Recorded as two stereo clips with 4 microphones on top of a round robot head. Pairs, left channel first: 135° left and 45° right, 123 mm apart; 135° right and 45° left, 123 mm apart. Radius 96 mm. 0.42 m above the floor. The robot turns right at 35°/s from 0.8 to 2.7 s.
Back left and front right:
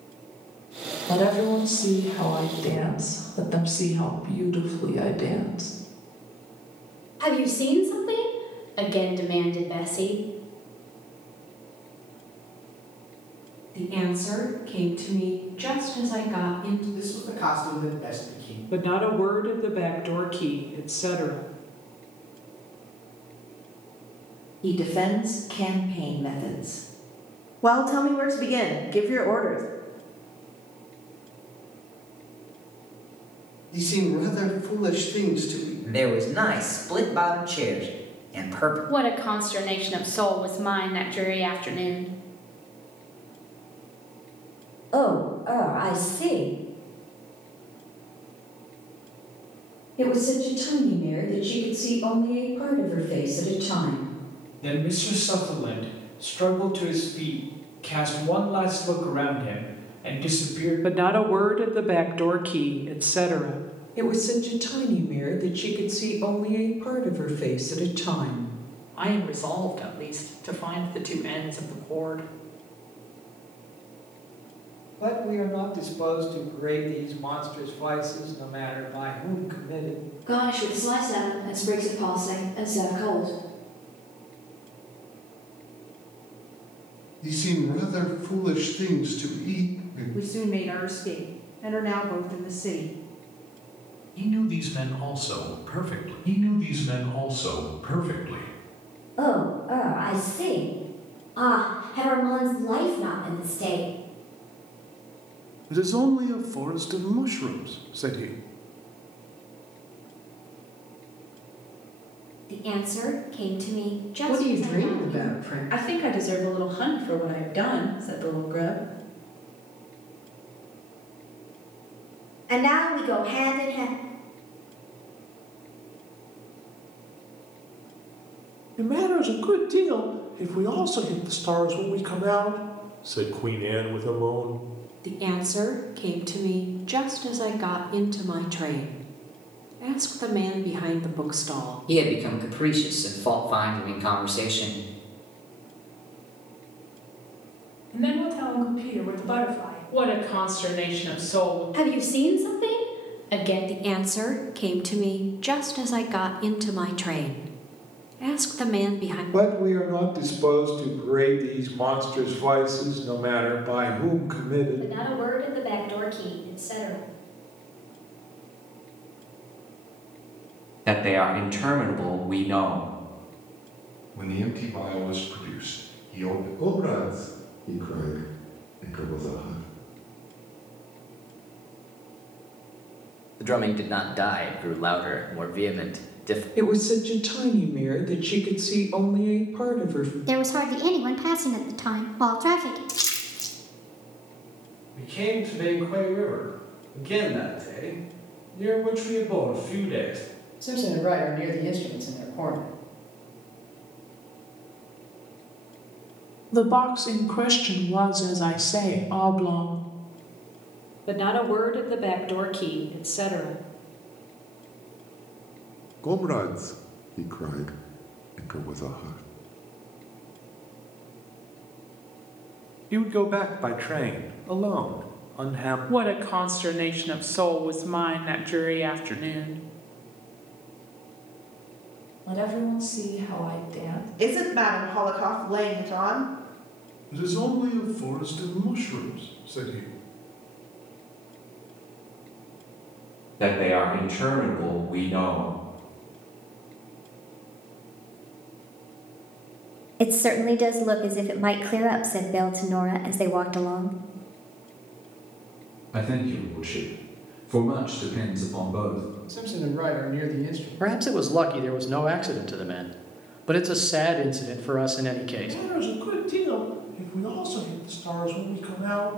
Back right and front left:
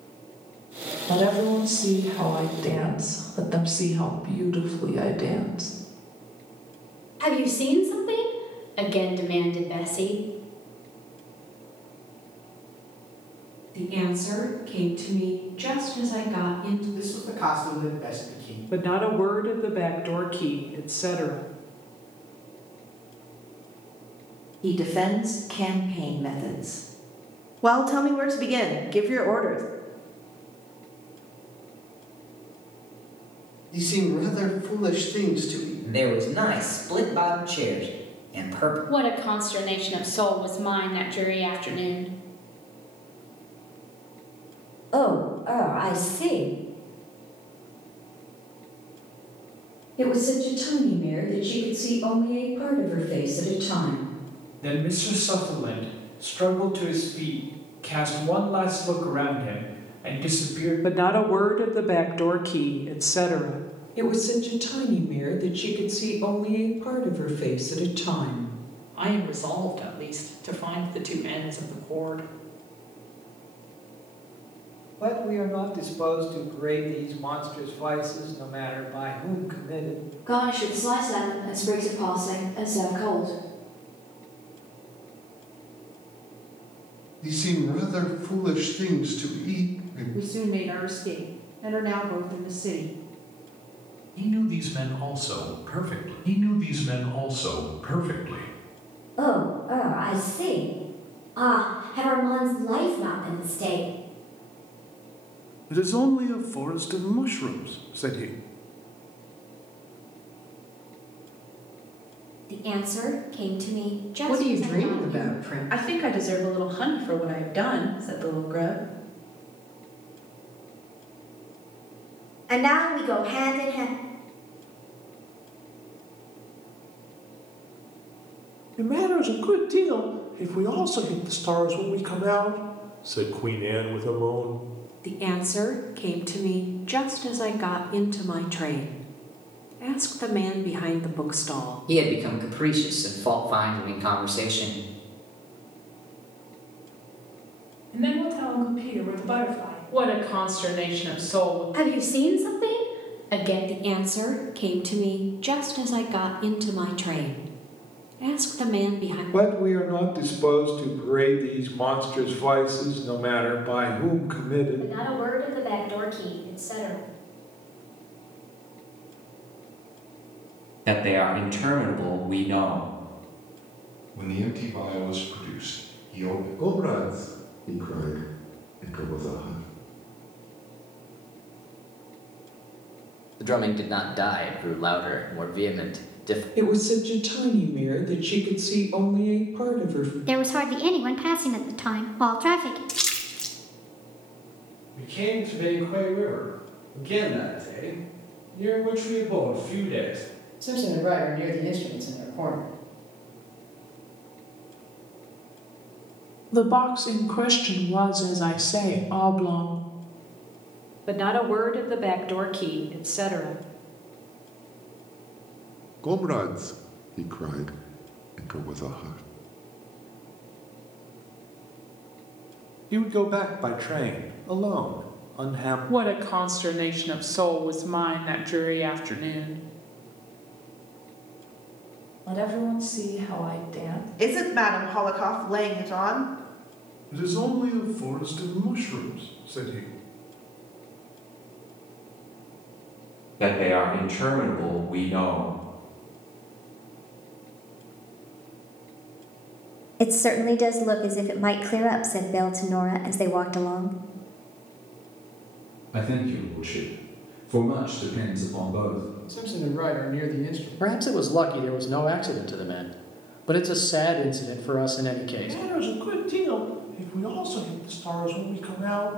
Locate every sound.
1.1 s a woman speaking: 65° left, 2 m; by 5.7 s 125° left, 2 m
7.2 s a woman speaking: 165° right, 2 m
13.7 s a woman speaking: 65° left, 4 m
16.9 s a man speaking: 120° left, 3.5 m
18.7 s a woman speaking: 150° left, 1.2 m
24.6 s a woman speaking: 130° left, 1.4 m
27.6 s a woman speaking: 120° left, 0.9 m
33.7 s a man speaking: 175° left, 2 m
35.8 s a man speaking: 45° left, 2 m
38.9 s a woman speaking: 145° right, 1.2 m
44.9 s a woman speaking: 175° right, 2.5 m
50.0 s a woman speaking: 175° left, 2 m
54.6 s a man speaking: 110° left, 3 m
60.8 s a woman speaking: 105° right, 0.8 m
64.0 s a woman speaking: 155° right, 1.9 m
68.9 s a woman speaking: 65° left, 1.9 m
75.0 s a man speaking: 150° left, 2.5 m
80.3 s a woman speaking: 155° left, 3.5 m
87.2 s a man speaking: 125° left, 2.5 m
90.1 s a woman speaking: 75° left, 1.0 m
94.2 s a man speaking: 100° left, 2.5 m
96.2 s a man speaking: 135° left, 2.5 m
99.2 s a woman speaking: 170° left, 2.5 m
101.4 s a woman speaking: 100° left, 2.5 m
105.7 s a man speaking: 80° right, 0.8 m
112.5 s a woman speaking: 110° left, 2.5 m
114.3 s a woman speaking: 135° left, 3.5 m
115.7 s a woman speaking: 140° left, 3 m
122.5 s a woman speaking: 130° left, 3 m
128.8 s a man speaking: straight ahead, 1.1 m
135.0 s a woman speaking: 75° right, 1.2 m
141.9 s a man speaking: 100° left, 2 m
147.9 s a woman speaking: 90° left, 3 m
149.9 s a woman speaking: 125° left, 1.8 m
151.7 s a woman speaking: 155° left, 1.8 m
153.7 s a woman speaking: 50° left, 1.1 m
159.3 s a man speaking: 75° right, 1.4 m
164.8 s a woman speaking: 155° left, 4 m
170.9 s a man speaking: 40° left, 2.0 m
174.2 s a man speaking: 60° left, 4 m
176.6 s a man speaking: 155° left, 1.9 m
183.4 s a man speaking: 160° right, 1.1 m
186.6 s a woman speaking: 60° left, 2 m
190.3 s a woman speaking: 25° right, 0.8 m
192.9 s a splash: 145° left, 0.9 m
195.0 s a man speaking: 45° left, 2.5 m
200.6 s a man speaking: 90° left, 2.5 m
206.5 s a woman speaking: 175° right, 1.3 m
211.1 s a woman speaking: 120° left, 1.2 m
216.0 s a man speaking: 115° left, 0.8 m
222.9 s a man speaking: 25° left, 0.9 m
225.9 s a woman speaking: 15° left, 0.8 m
232.3 s a woman speaking: 145° left, 2.5 m
234.2 s a woman speaking: 55° right, 1.2 m
237.1 s a man speaking: 115° left, 2.5 m
243.4 s a man speaking: 175° right, 1.9 m
250.0 s a woman speaking: 100° right, 0.8 m
255.9 s a man speaking: 40° left, 2.5 m
259.3 s a man speaking: 100° right, 1.7 m
260.8 s a man speaking: 120° right, 0.9 m
265.4 s a man speaking: 145° left, 3 m